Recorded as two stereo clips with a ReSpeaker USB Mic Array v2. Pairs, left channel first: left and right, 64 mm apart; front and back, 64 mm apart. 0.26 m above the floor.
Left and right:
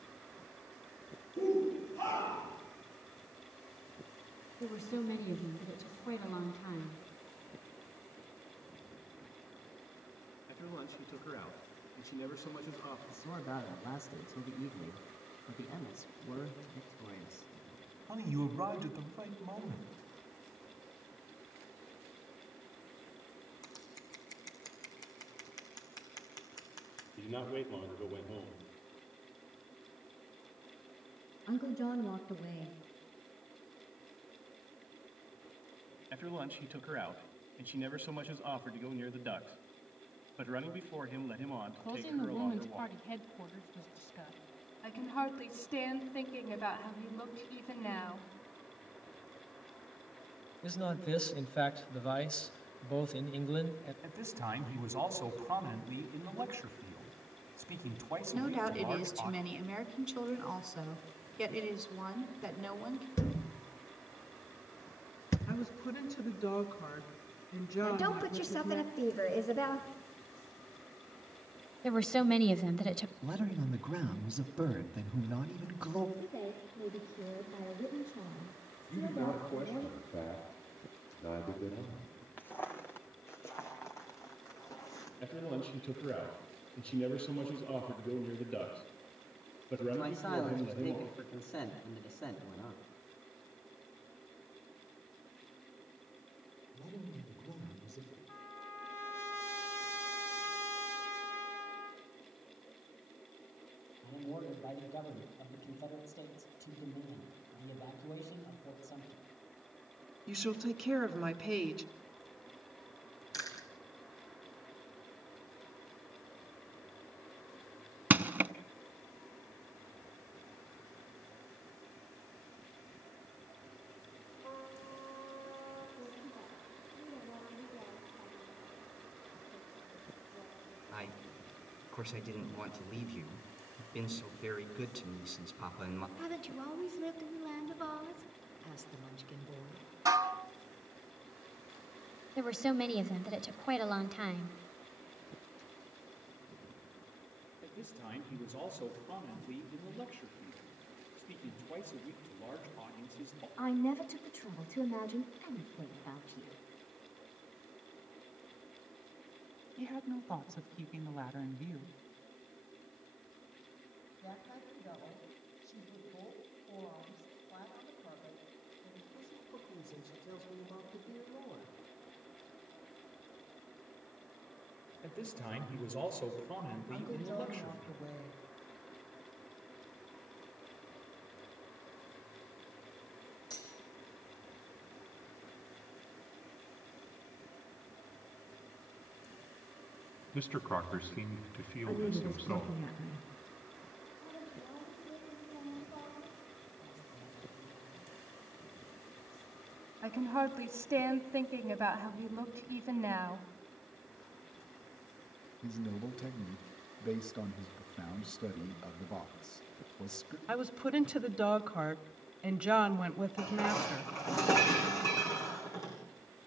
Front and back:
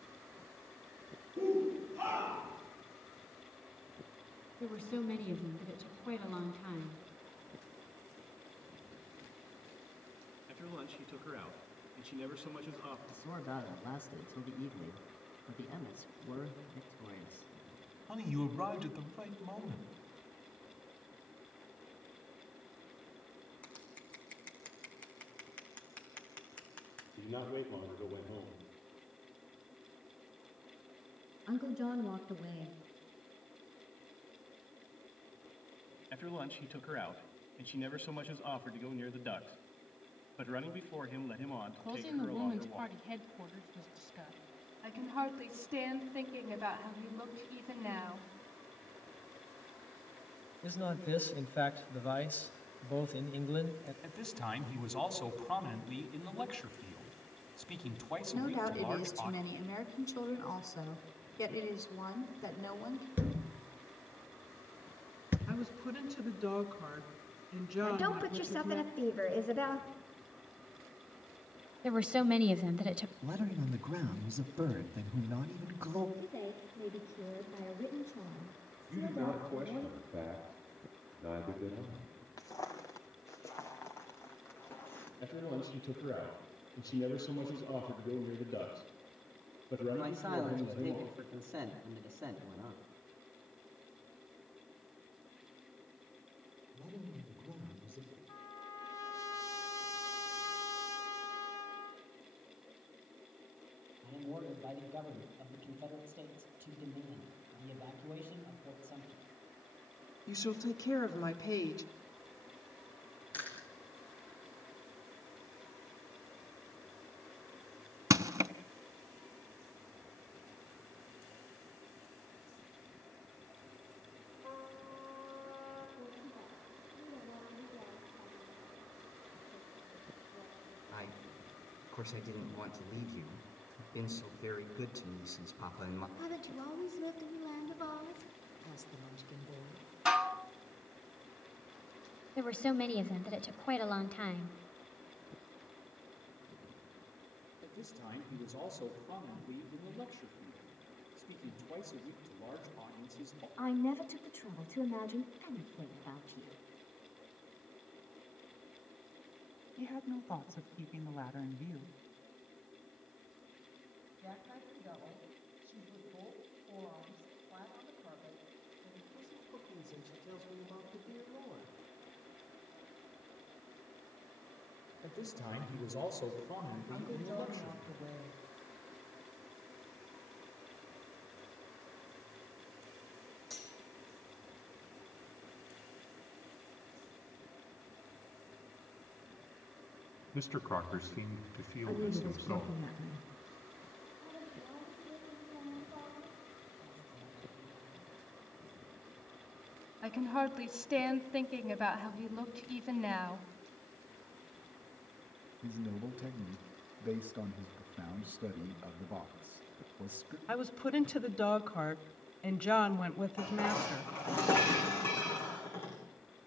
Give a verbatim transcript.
There were so many of them that it took quite a long time. After lunch, he took her out, and she never so much as offered. The sore battle lasted till the evening, but the Emmets were victorious. Honey, you arrived at the right moment. He did not wait long, but went home. Uncle John walked away. After lunch, he took her out, and she never so much as offered to go near the ducks, but running before him led him on to take her along her walk. Closing the Women's Party headquarters was discussed. I can hardly stand thinking about how he looked even now. Is not this, in fact, the vice, both in England and... At this time, he was also prominently in the lecture field, speaking twice a week. No doubt it is to many American children also, yet it is one that no one can... I was put into the dog cart, and John... Now don't put yourself in a fever, Isabel. There were so many of them that it took... Fluttering on the ground was a bird than whom not even glow... Faith may be cured by a written charm. You did not question the fact, neither did I. After lunch, he took her out, and she never so much as offered to go near the ducks, but running before him let him on. For consent when the descent went on. I am ordered by the government of the Confederate States to demand the evacuation of Fort Sumter. You shall take care of my page. I, of course, I didn't want to leave you. You've been so very good to me since Papa and Ma... Haven't you always lived in the land of Oz? Asked the Munchkin boy. There were so many of them that it took quite a long time. At this time, he was also prominently in the lecture field, speaking twice a week to large audiences. I never took the trouble to imagine anything about you. He had no thoughts of keeping the latter in view. Jack has the double. She's with both forearms flat on the carpet, and pushing cookies as she tells me about the dear Lord. At this time, he was also prominently Uncle in the lecture. Walked away. Mister Crocker seemed to feel I this himself. I can hardly stand thinking about how he looked even now. His noble technique, based on his profound study of the box, was... I was put into the dog cart, and John went with his master.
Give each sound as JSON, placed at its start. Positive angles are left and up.
{"t": 1.4, "sound": "a shout", "azimuth_deg": 125, "distance_m": 6.0}
{"t": 4.6, "sound": "a woman speaking", "azimuth_deg": 70, "distance_m": 3.0}
{"t": 10.5, "sound": "a man speaking", "azimuth_deg": 105, "distance_m": 2.5}
{"t": 13.1, "sound": "a man speaking", "azimuth_deg": 55, "distance_m": 2.5}
{"t": 18.1, "sound": "a man speaking", "azimuth_deg": -105, "distance_m": 2.0}
{"t": 23.6, "sound": "scissors", "azimuth_deg": 70, "distance_m": 3.5}
{"t": 27.2, "sound": "a man speaking", "azimuth_deg": 25, "distance_m": 6.5}
{"t": 31.5, "sound": "a woman speaking", "azimuth_deg": 100, "distance_m": 2.5}
{"t": 36.1, "sound": "a man speaking", "azimuth_deg": -45, "distance_m": 1.5}
{"t": 41.8, "sound": "a woman speaking", "azimuth_deg": 105, "distance_m": 1.9}
{"t": 44.8, "sound": "a woman speaking", "azimuth_deg": 135, "distance_m": 2.0}
{"t": 50.6, "sound": "a man speaking", "azimuth_deg": 30, "distance_m": 1.2}
{"t": 54.0, "sound": "a man speaking", "azimuth_deg": -80, "distance_m": 2.0}
{"t": 58.3, "sound": "a woman speaking", "azimuth_deg": -10, "distance_m": 2.5}
{"t": 63.2, "sound": "a thud", "azimuth_deg": 125, "distance_m": 1.6}
{"t": 65.5, "sound": "a woman speaking", "azimuth_deg": 95, "distance_m": 3.0}
{"t": 67.8, "sound": "a woman speaking", "azimuth_deg": 65, "distance_m": 2.5}
{"t": 71.8, "sound": "a woman speaking", "azimuth_deg": 150, "distance_m": 0.9}
{"t": 73.2, "sound": "a man speaking", "azimuth_deg": -155, "distance_m": 1.2}
{"t": 76.2, "sound": "a woman speaking", "azimuth_deg": 50, "distance_m": 4.0}
{"t": 78.9, "sound": "a man speaking", "azimuth_deg": 110, "distance_m": 3.5}
{"t": 82.4, "sound": "footsteps", "azimuth_deg": 30, "distance_m": 3.5}
{"t": 85.2, "sound": "a man speaking", "azimuth_deg": 15, "distance_m": 8.5}
{"t": 90.0, "sound": "a man speaking", "azimuth_deg": 125, "distance_m": 2.5}
{"t": 96.7, "sound": "a man speaking", "azimuth_deg": 110, "distance_m": 7.5}
{"t": 98.3, "sound": "a trumpet", "azimuth_deg": 40, "distance_m": 3.5}
{"t": 104.0, "sound": "a man speaking", "azimuth_deg": 115, "distance_m": 7.5}
{"t": 110.3, "sound": "a woman speaking", "azimuth_deg": -5, "distance_m": 2.5}
{"t": 113.3, "sound": "chewing", "azimuth_deg": 65, "distance_m": 4.0}
{"t": 118.1, "sound": "crushing", "azimuth_deg": -150, "distance_m": 0.8}
{"t": 124.4, "sound": "a trumpet", "azimuth_deg": 85, "distance_m": 4.5}
{"t": 126.0, "sound": "a woman speaking", "azimuth_deg": 30, "distance_m": 7.0}
{"t": 130.9, "sound": "a man speaking", "azimuth_deg": 0, "distance_m": 3.0}
{"t": 136.2, "sound": "a woman speaking", "azimuth_deg": 5, "distance_m": 3.0}
{"t": 140.1, "sound": "dishes clattering", "azimuth_deg": -100, "distance_m": 1.4}
{"t": 142.4, "sound": "a woman speaking", "azimuth_deg": -20, "distance_m": 0.9}
{"t": 147.6, "sound": "a man speaking", "azimuth_deg": 30, "distance_m": 5.5}
{"t": 153.6, "sound": "a woman speaking", "azimuth_deg": 45, "distance_m": 2.0}
{"t": 159.8, "sound": "a woman speaking", "azimuth_deg": 20, "distance_m": 1.3}
{"t": 164.2, "sound": "a woman speaking", "azimuth_deg": 115, "distance_m": 8.0}
{"t": 169.1, "sound": "a man speaking", "azimuth_deg": 75, "distance_m": 8.5}
{"t": 175.0, "sound": "a man speaking", "azimuth_deg": 20, "distance_m": 6.0}
{"t": 176.9, "sound": "a woman speaking", "azimuth_deg": 65, "distance_m": 9.0}
{"t": 183.5, "sound": "cutlery clinking", "azimuth_deg": 90, "distance_m": 6.0}
{"t": 190.3, "sound": "a man speaking", "azimuth_deg": 30, "distance_m": 2.5}
{"t": 191.9, "sound": "a woman speaking", "azimuth_deg": 40, "distance_m": 3.0}
{"t": 194.2, "sound": "a woman speaking", "azimuth_deg": 115, "distance_m": 6.5}
{"t": 200.0, "sound": "a woman speaking", "azimuth_deg": -100, "distance_m": 1.5}
{"t": 205.6, "sound": "a man speaking", "azimuth_deg": 155, "distance_m": 1.2}
{"t": 210.5, "sound": "a woman speaking", "azimuth_deg": -45, "distance_m": 0.9}
{"t": 213.4, "sound": "dishes clattering", "azimuth_deg": 55, "distance_m": 10.0}